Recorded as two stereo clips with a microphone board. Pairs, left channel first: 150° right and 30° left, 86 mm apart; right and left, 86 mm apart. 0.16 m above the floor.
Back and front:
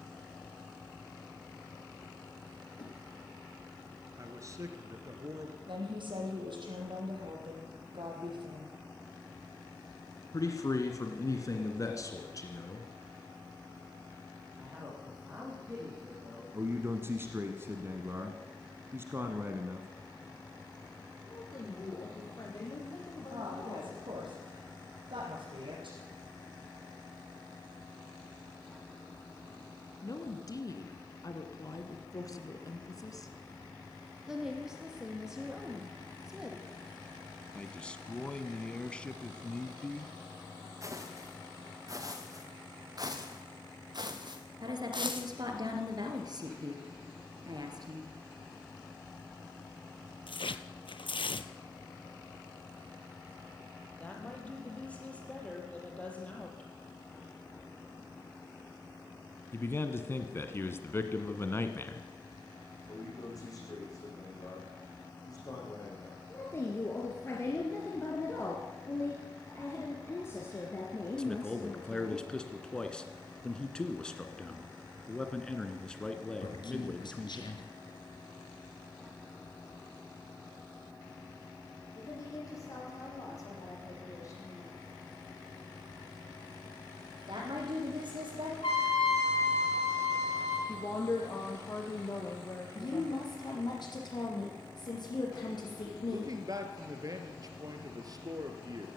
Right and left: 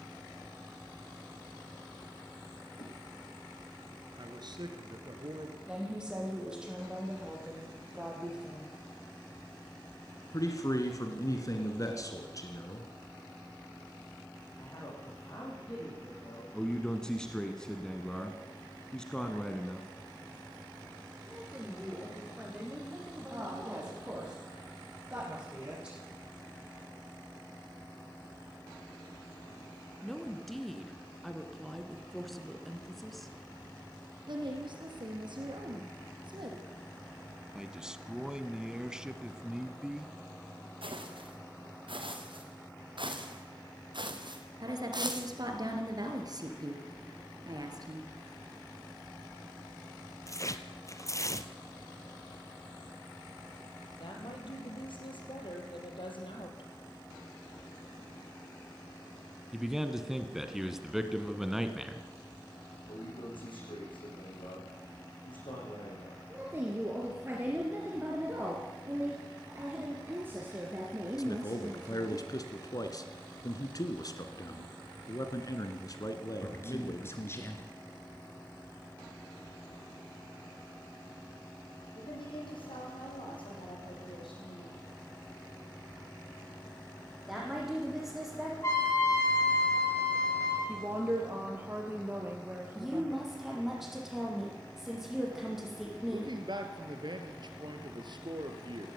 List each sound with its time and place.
2.8 s a whoosh: 120° right, 5 m
4.2 s a man speaking: 75° left, 2.5 m
5.7 s a woman speaking: 10° left, 7 m
10.3 s a man speaking: 120° right, 2 m
14.6 s a man speaking: 35° right, 7.5 m
16.5 s a man speaking: 15° right, 1.6 m
21.2 s a woman speaking: 165° left, 7 m
23.3 s a woman speaking: 15° left, 7.5 m
30.0 s a woman speaking: straight behind, 2 m
34.3 s a woman speaking: 115° left, 5 m
37.5 s a man speaking: 155° left, 1.0 m
40.8 s footsteps: 80° left, 4.5 m; by 45.3 s 55° left, 2.5 m
44.6 s a woman speaking: 60° left, 3.5 m
50.3 s tearing paper: 140° right, 0.9 m
54.0 s a woman speaking: 75° right, 4.5 m
59.5 s a man speaking: 170° left, 1.6 m
62.9 s a man speaking: 100° right, 9.5 m
66.3 s a woman speaking: 150° left, 3 m
71.2 s a man speaking: 75° right, 2 m
76.4 s a man speaking: 145° right, 3 m
82.0 s a woman speaking: 100° right, 9 m
87.3 s a woman speaking: straight ahead, 9 m
88.6 s a trumpet: 140° right, 8.5 m
90.7 s a woman speaking: 155° left, 4 m
92.7 s a woman speaking: 175° left, 7.5 m
96.1 s a man speaking: 70° left, 3 m